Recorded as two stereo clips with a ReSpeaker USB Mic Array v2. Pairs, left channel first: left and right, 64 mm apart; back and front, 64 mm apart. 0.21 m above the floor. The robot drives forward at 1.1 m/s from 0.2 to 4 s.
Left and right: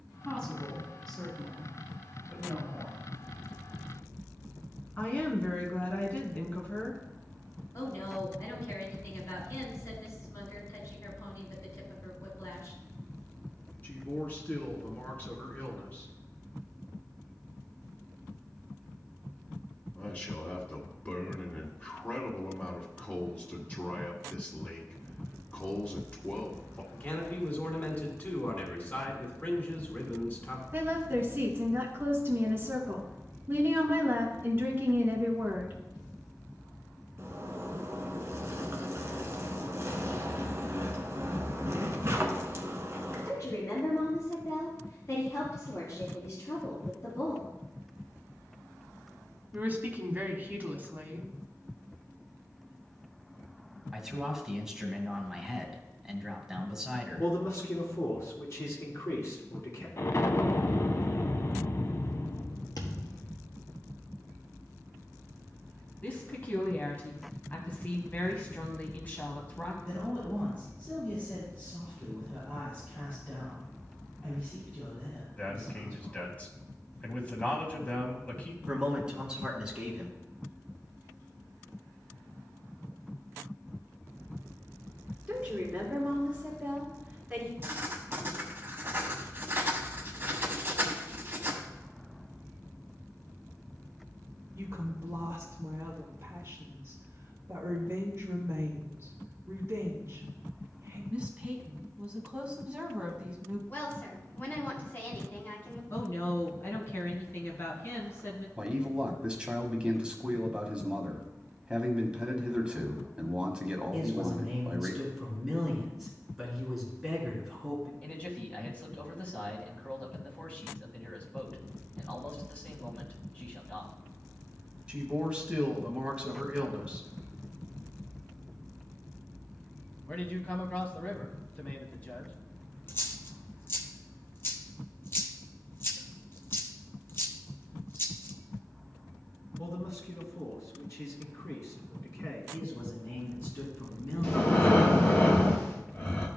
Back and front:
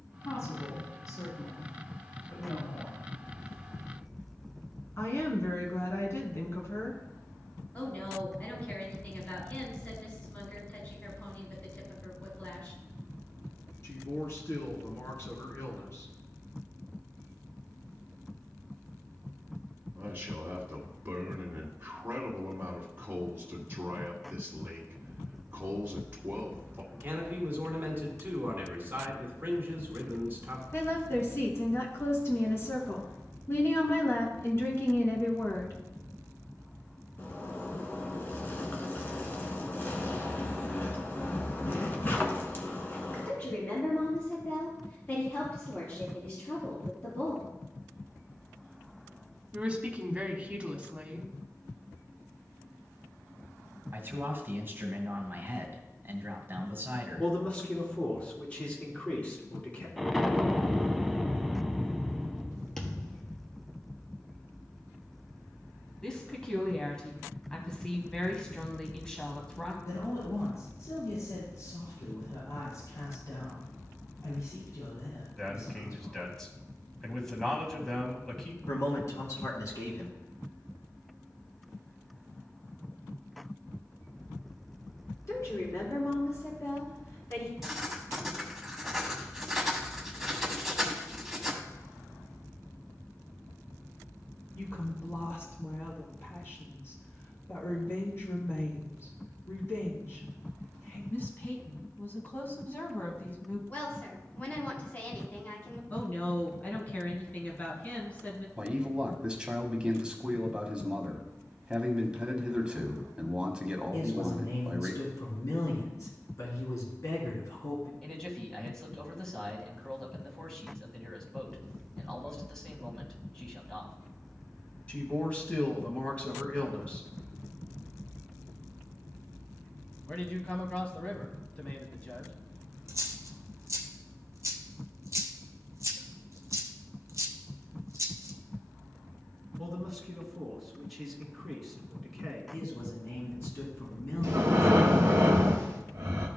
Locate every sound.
0.2 s a woman speaking: 165° left, 2.5 m; by 3.0 s 175° left, 5 m
5.0 s a woman speaking: 150° left, 1.7 m
7.7 s a woman speaking: 120° left, 3.5 m
13.8 s a man speaking: 145° left, 2 m
19.9 s a man speaking: 45° left, 1.8 m
26.9 s a man speaking: 45° left, 2 m
30.7 s a woman speaking: 140° right, 2 m
37.2 s a zipper: 130° right, 1.2 m
43.2 s a woman speaking: 135° left, 3.5 m
49.5 s a woman speaking: 55° right, 1.1 m
53.9 s a man speaking: 15° right, 1.5 m
57.2 s a man speaking: 120° left, 2.5 m
60.0 s an explosion: 90° left, 0.6 m
62.8 s a thud: 100° left, 1.6 m
66.0 s a woman speaking: 115° left, 1.0 m
69.8 s a man speaking: 160° left, 4 m
75.4 s a man speaking: 110° left, 1.5 m
78.7 s a man speaking: 165° right, 2.5 m
85.3 s a woman speaking: 155° right, 3.5 m
87.6 s writing: 80° right, 1.2 m
94.5 s a woman speaking: 135° right, 3 m
101.1 s a woman speaking: 150° right, 1.6 m
103.7 s a woman speaking: 130° left, 2 m
105.9 s a woman speaking: 125° left, 1.7 m
108.6 s a man speaking: 45° right, 1.2 m
113.9 s a man speaking: 175° right, 3 m
118.0 s a man speaking: 115° left, 1.5 m
124.9 s a man speaking: 140° right, 1.4 m
130.1 s a man speaking: 135° left, 1.1 m
132.9 s a dropped coin: 35° left, 1.0 m
139.6 s a man speaking: 90° left, 2.5 m
142.5 s a man speaking: 140° left, 2.5 m
144.2 s breathing: 35° left, 1.2 m